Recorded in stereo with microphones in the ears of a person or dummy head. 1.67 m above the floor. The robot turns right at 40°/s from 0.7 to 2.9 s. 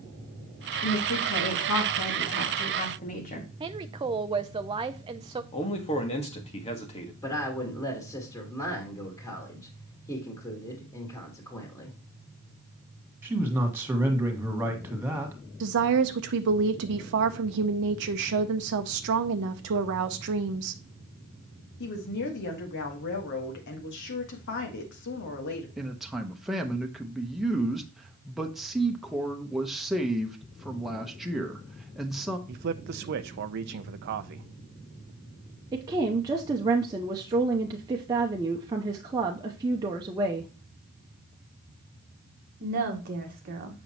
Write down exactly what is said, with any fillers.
Resistere hoc habitat asked the major. Henry Cole was the life and so... Only for an instant he hesitated. But I wouldn't let a sister of mine go to college, he concluded inconsequently. She was not surrendering her right to that. Desires which we believe to be far from human nature show themselves strong enough to arouse dreams. He was near the Underground Railroad and was sure to find it sooner or later. In a time of famine, it could be used, but seed corn was saved from last year, and some... He flipped the switch while reaching for the coffee. It came just as Remsen was strolling into Fifth Avenue from his club a few doors away. No, dearest girl,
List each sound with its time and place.
0.8 s a woman speaking: 60° left, 1.9 m; by 3.5 s 145° left, 1.9 m
3.6 s a woman speaking: 20° right (ahead or behind), 0.5 m
5.5 s a man speaking: 25° left (ahead or behind), 1.5 m
7.2 s a woman speaking: 15° left (ahead or behind), 1.6 m
13.2 s a man speaking: 15° right (ahead or behind), 1.6 m
15.6 s a woman speaking: 60° right (ahead or behind), 0.7 m
21.8 s a woman speaking: 55° left (ahead or behind), 1.5 m
25.8 s a man speaking: 5° right (ahead or behind), 0.7 m
32.5 s a man speaking: 55° right (ahead or behind), 0.6 m
35.7 s a woman speaking: 25° right (ahead or behind), 0.7 m
42.6 s a woman speaking: 50° right (ahead or behind), 1.4 m